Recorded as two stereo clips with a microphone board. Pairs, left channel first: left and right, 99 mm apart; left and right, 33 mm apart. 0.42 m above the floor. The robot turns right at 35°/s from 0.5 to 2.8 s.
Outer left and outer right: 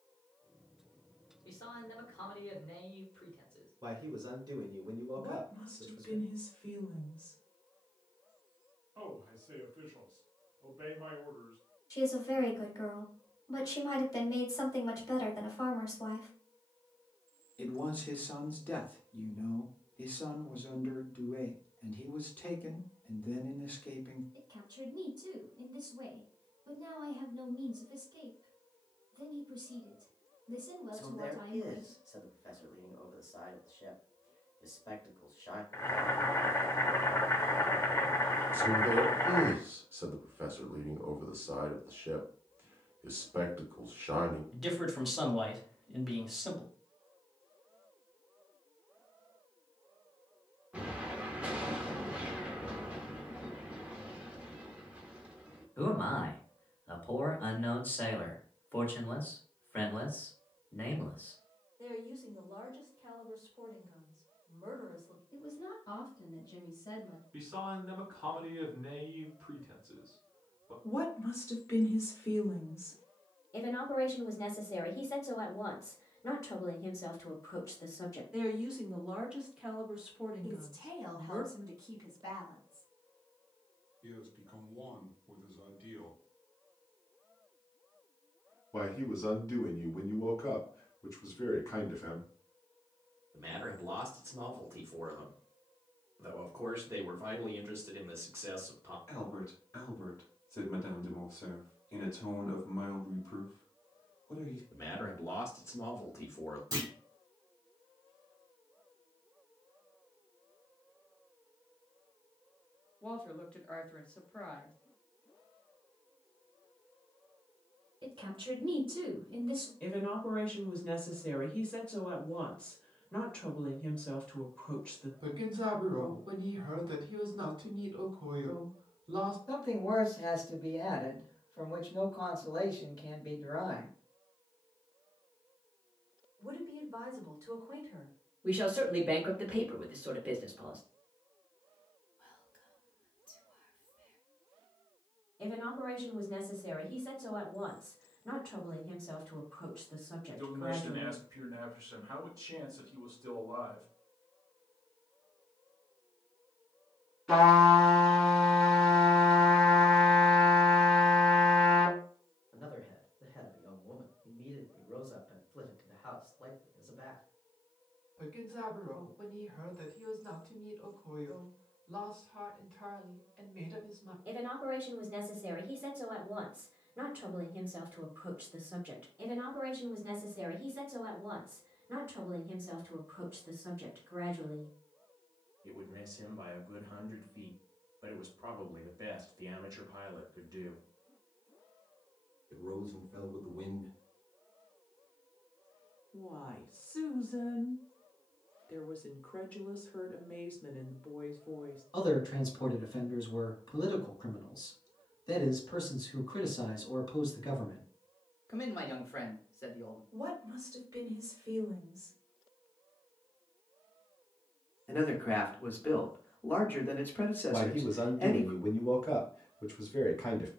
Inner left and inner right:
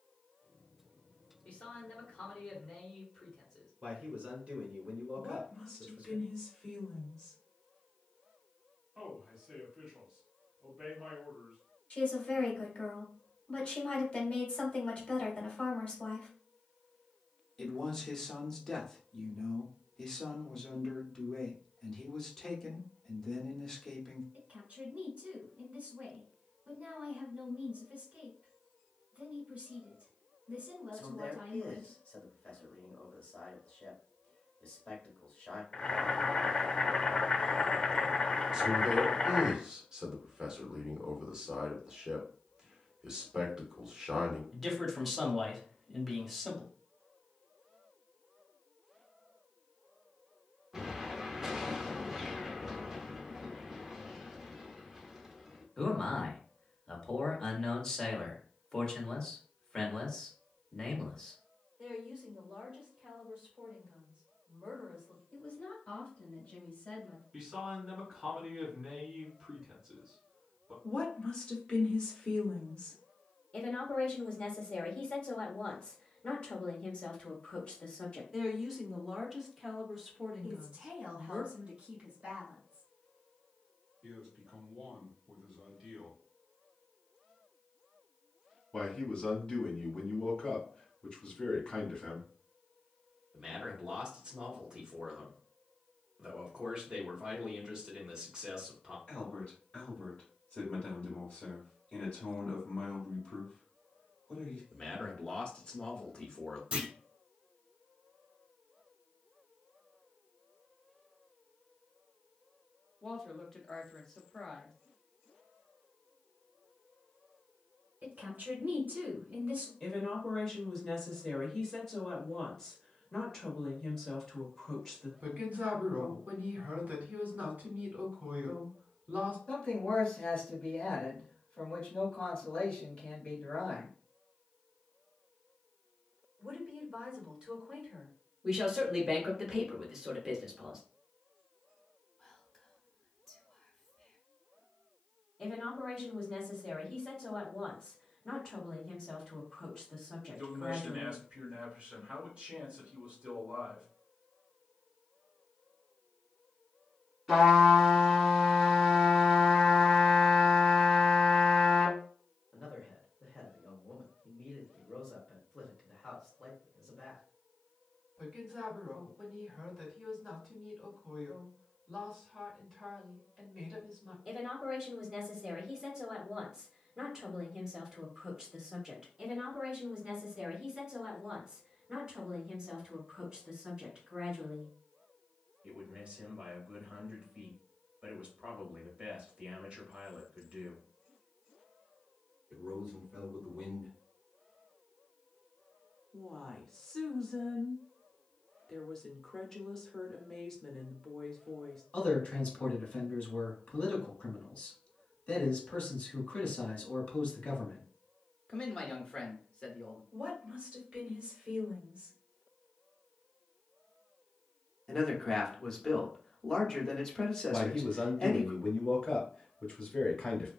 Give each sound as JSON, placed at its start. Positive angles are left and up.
{"t": 1.4, "sound": "a man speaking", "azimuth_deg": 115, "distance_m": 1.7}
{"t": 3.8, "sound": "a man speaking", "side_deg": -45, "distance_m": 1.5}
{"t": 5.2, "sound": "a woman speaking", "side_deg": 15, "distance_m": 1.6}
{"t": 8.9, "sound": "a man speaking", "side_deg": -20, "distance_m": 2.0}
{"t": 11.9, "sound": "a woman speaking", "side_deg": 35, "distance_m": 1.2}
{"t": 17.6, "sound": "a man speaking", "side_deg": 15, "distance_m": 0.7}
{"t": 24.3, "sound": "a woman speaking", "side_deg": -45, "distance_m": 1.3}
{"t": 30.9, "sound": "a man speaking", "side_deg": 35, "distance_m": 1.5}
{"t": 35.7, "sound": "boiling", "side_deg": 30, "distance_m": 0.7}
{"t": 38.5, "sound": "a man speaking", "side_deg": -25, "distance_m": 0.7}
{"t": 44.5, "sound": "a man speaking", "side_deg": 0, "distance_m": 0.9}
{"t": 50.7, "sound": "an explosion", "side_deg": -15, "distance_m": 0.5}
{"t": 55.8, "sound": "a man speaking", "side_deg": 20, "distance_m": 0.9}
{"t": 61.8, "sound": "a woman speaking", "side_deg": -35, "distance_m": 1.7}
{"t": 65.3, "sound": "a woman speaking", "side_deg": 40, "distance_m": 1.2}
{"t": 67.3, "sound": "a man speaking", "side_deg": -20, "distance_m": 2.0}
{"t": 70.8, "sound": "a woman speaking", "side_deg": 30, "distance_m": 0.9}
{"t": 73.5, "sound": "a woman speaking", "side_deg": 35, "distance_m": 1.1}
{"t": 78.3, "sound": "a woman speaking", "side_deg": -10, "distance_m": 0.8}
{"t": 80.4, "sound": "a woman speaking", "side_deg": -35, "distance_m": 1.8}
{"t": 84.0, "sound": "a man speaking", "side_deg": -15, "distance_m": 1.3}
{"t": 88.7, "sound": "a man speaking", "side_deg": 35, "distance_m": 1.5}
{"t": 93.3, "sound": "a man speaking", "side_deg": -25, "distance_m": 1.3}
{"t": 99.1, "sound": "a man speaking", "side_deg": 35, "distance_m": 1.3}
{"t": 104.7, "sound": "a man speaking", "side_deg": 30, "distance_m": 0.8}
{"t": 106.7, "sound": "a clunk", "side_deg": -35, "distance_m": 1.5}
{"t": 113.0, "sound": "a woman speaking", "side_deg": 10, "distance_m": 0.7}
{"t": 118.0, "sound": "a woman speaking", "side_deg": -60, "distance_m": 1.4}
{"t": 119.8, "sound": "a woman speaking", "side_deg": 10, "distance_m": 1.2}
{"t": 125.2, "sound": "a woman speaking", "side_deg": -55, "distance_m": 1.3}
{"t": 129.5, "sound": "a man speaking", "side_deg": 35, "distance_m": 1.5}
{"t": 136.4, "sound": "a woman speaking", "side_deg": -30, "distance_m": 1.7}
{"t": 138.4, "sound": "a man speaking", "side_deg": -15, "distance_m": 0.7}
{"t": 142.2, "sound": "whispering", "side_deg": 10, "distance_m": 0.8}
{"t": 145.4, "sound": "a woman speaking", "side_deg": 5, "distance_m": 1.5}
{"t": 150.4, "sound": "a man speaking", "side_deg": -35, "distance_m": 1.5}
{"t": 157.3, "sound": "a trumpet", "side_deg": 0, "distance_m": 1.5}
{"t": 162.5, "sound": "a man speaking", "side_deg": 0, "distance_m": 0.9}
{"t": 168.2, "sound": "a woman speaking", "side_deg": 5, "distance_m": 2.0}
{"t": 174.2, "sound": "a woman speaking", "side_deg": -15, "distance_m": 1.2}
{"t": 179.2, "sound": "a woman speaking", "side_deg": -20, "distance_m": 2.0}
{"t": 185.6, "sound": "a man speaking", "side_deg": -40, "distance_m": 1.1}
{"t": 192.5, "sound": "a man speaking", "side_deg": -15, "distance_m": 1.5}
{"t": 196.1, "sound": "a woman speaking", "side_deg": 15, "distance_m": 0.7}
{"t": 201.9, "sound": "a man speaking", "side_deg": 40, "distance_m": 1.4}
{"t": 208.5, "sound": "a man speaking", "side_deg": 30, "distance_m": 0.8}
{"t": 210.1, "sound": "a woman speaking", "side_deg": -35, "distance_m": 1.6}
{"t": 214.9, "sound": "a man speaking", "side_deg": 20, "distance_m": 0.7}
{"t": 217.5, "sound": "a man speaking", "side_deg": 35, "distance_m": 0.9}